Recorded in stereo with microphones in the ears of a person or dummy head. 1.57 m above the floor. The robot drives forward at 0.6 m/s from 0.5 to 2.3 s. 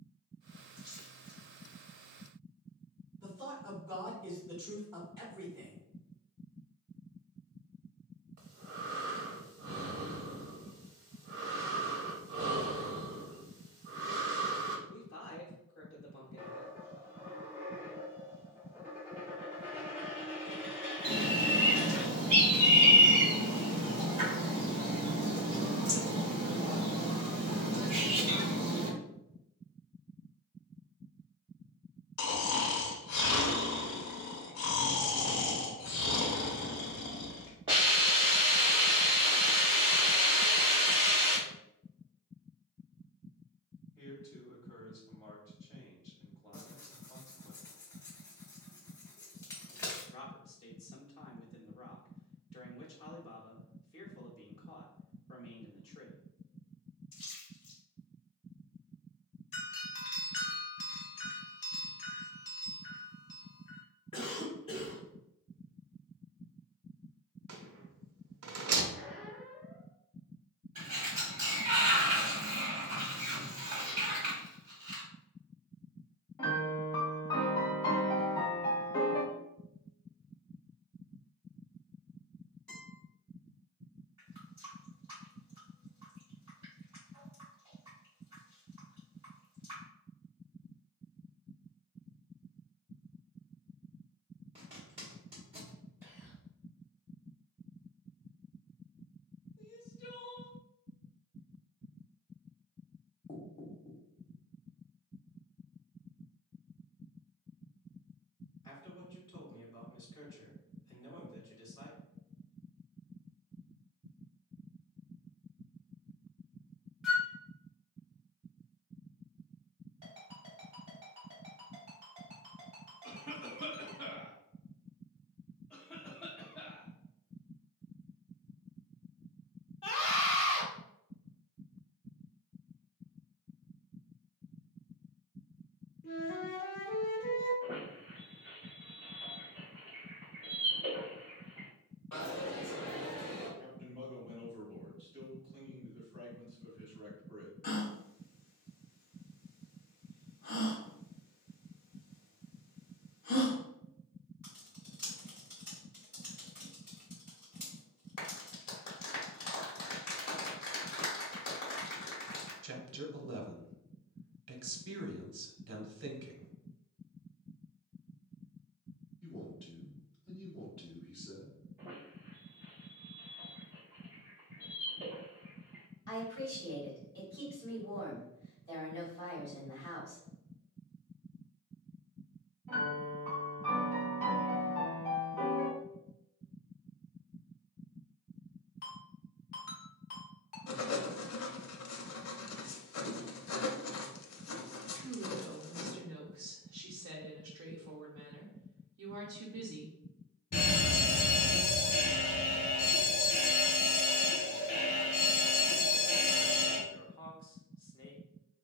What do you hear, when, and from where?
0.8 s a splash: 35° right (ahead or behind), 1.6 m; by 1.4 s 30° right (ahead or behind), 1.9 m
3.2 s a man speaking: 15° right (ahead or behind), 1.4 m
8.4 s breathing: 60° right (ahead or behind), 0.8 m
14.9 s a man speaking: 50° left (ahead or behind), 0.8 m
16.4 s a dropped coin: 5° right (ahead or behind), 1.9 m
21.0 s a bird: 30° right (ahead or behind), 1.2 m
27.9 s cutlery clinking: centre (ahead or behind), 1.9 m
32.2 s snoring: 70° left (ahead or behind), 0.8 m
37.7 s a hiss: 25° right (ahead or behind), 1.0 m
44.0 s a man speaking: 15° left (ahead or behind), 1.9 m
46.5 s tearing paper: 20° left (ahead or behind), 0.5 m
50.1 s a man speaking: 35° left (ahead or behind), 0.9 m
57.1 s a splash: 45° left (ahead or behind), 1.1 m
59.5 s a doorbell: 35° left (ahead or behind), 0.7 m
64.1 s a cough: 30° left (ahead or behind), 1.5 m
67.5 s a rattle: 75° right (ahead or behind), 0.5 m
68.9 s a squeak: 5° right (ahead or behind), 1.9 m
70.8 s a sliding door: 40° right (ahead or behind), 1.2 m
76.4 s a piano: 25° left (ahead or behind), 0.5 m
82.7 s a guitar: 5° left (ahead or behind), 1.7 m
84.2 s a running tap: 25° right (ahead or behind), 1.7 m
94.5 s a zipper: 25° right (ahead or behind), 1.2 m
96.0 s whispering: 10° right (ahead or behind), 1.0 m
99.6 s crying: 55° left (ahead or behind), 0.6 m
103.3 s knocking: 30° left (ahead or behind), 0.6 m
108.6 s a man speaking: 20° left (ahead or behind), 2.0 m
117.0 s a flute: centre (ahead or behind), 0.6 m
120.0 s a ringtone: 35° right (ahead or behind), 1.4 m
123.0 s a cough: 45° right (ahead or behind), 1.2 m
125.7 s a cough: 5° left (ahead or behind), 0.7 m
129.8 s a scream: 35° left (ahead or behind), 1.1 m
136.0 s a flute: 45° left (ahead or behind), 0.7 m
137.6 s a squeak: 25° right (ahead or behind), 1.7 m
142.1 s a dropped coin: 10° left (ahead or behind), 2.0 m
143.6 s a man speaking: 30° right (ahead or behind), 1.5 m
147.6 s a gasp: 45° left (ahead or behind), 0.6 m
154.4 s typing on a keyboard: 15° right (ahead or behind), 1.3 m
158.2 s a clap: 45° left (ahead or behind), 1.0 m
162.6 s a man speaking: 70° right (ahead or behind), 0.8 m
169.2 s a man speaking: 5° left (ahead or behind), 1.3 m
171.8 s a squeak: 10° right (ahead or behind), 1.4 m
176.1 s a woman speaking: 25° left (ahead or behind), 1.5 m
182.7 s a piano: 15° left (ahead or behind), 1.4 m
188.8 s a ringtone: 50° left (ahead or behind), 0.9 m
190.7 s writing: 80° left, 0.5 m
194.9 s a woman speaking: 65° right (ahead or behind), 0.6 m
200.5 s a fire alarm: 40° left (ahead or behind), 1.2 m
206.9 s a man speaking: 25° left (ahead or behind), 0.6 m